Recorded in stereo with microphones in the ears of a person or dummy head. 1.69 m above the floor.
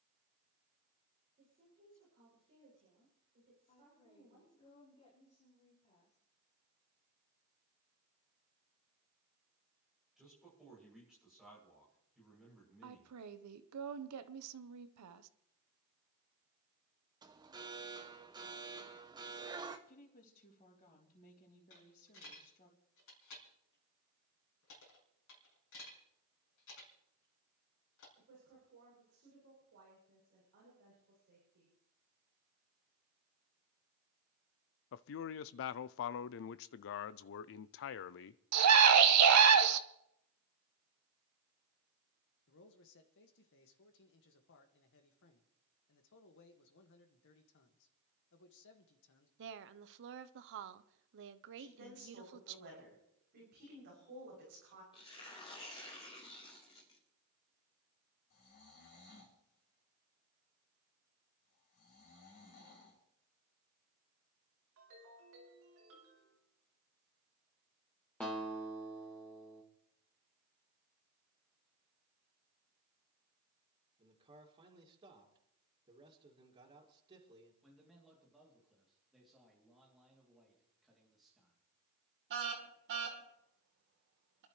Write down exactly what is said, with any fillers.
Afraid. Come get me some repast. Just before he reached the sidewalk, he remembered Minnie. I pray thee, go and get me some repast. Kitty was too far gone to make any very serious struggle. It was performed with suitable quietness and uneventful safety. A furious battle followed in which the guards were entirely serious! The rolls were set face-to-face fourteen inches apart in a heavy frame, and the total weight was one hundred thirty tons, of which seventy tons... There, on the floor of the hall, lay a great and beautiful ch- the letter, repeating the whole of its content. When the car finally stopped, the rest of them got out stiffly. When the men looked above the cliffs, they saw a long line of white cutting the sky.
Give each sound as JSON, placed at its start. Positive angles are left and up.
{"t": 1.4, "sound": "a woman speaking", "side_deg": -30, "distance_m": 7.0}
{"t": 3.7, "sound": "a woman speaking", "side_deg": 40, "distance_m": 5.0}
{"t": 10.2, "sound": "a man speaking", "side_deg": 5, "distance_m": 7.5}
{"t": 12.8, "sound": "a woman speaking", "side_deg": -80, "distance_m": 1.0}
{"t": 17.2, "sound": "an alarm", "side_deg": -15, "distance_m": 0.8}
{"t": 19.9, "sound": "a woman speaking", "side_deg": 35, "distance_m": 3.5}
{"t": 21.7, "sound": "a dropped coin", "side_deg": 70, "distance_m": 4.5}
{"t": 28.2, "sound": "a woman speaking", "side_deg": -45, "distance_m": 7.5}
{"t": 34.9, "sound": "a man speaking", "side_deg": 65, "distance_m": 0.6}
{"t": 38.5, "sound": "a scream", "side_deg": -80, "distance_m": 1.4}
{"t": 42.5, "sound": "a man speaking", "side_deg": 65, "distance_m": 1.9}
{"t": 49.4, "sound": "a woman speaking", "side_deg": -70, "distance_m": 0.9}
{"t": 51.6, "sound": "a woman speaking", "side_deg": -45, "distance_m": 7.5}
{"t": 54.9, "sound": "tearing paper", "side_deg": 30, "distance_m": 4.5}
{"t": 58.3, "sound": "snoring", "side_deg": 60, "distance_m": 4.5}
{"t": 64.8, "sound": "a ringtone", "side_deg": -60, "distance_m": 5.0}
{"t": 68.2, "sound": "a guitar", "side_deg": 10, "distance_m": 1.2}
{"t": 74.0, "sound": "a man speaking", "side_deg": -30, "distance_m": 2.5}
{"t": 77.6, "sound": "a man speaking", "side_deg": 5, "distance_m": 3.0}
{"t": 82.3, "sound": "a car horn", "side_deg": -65, "distance_m": 2.5}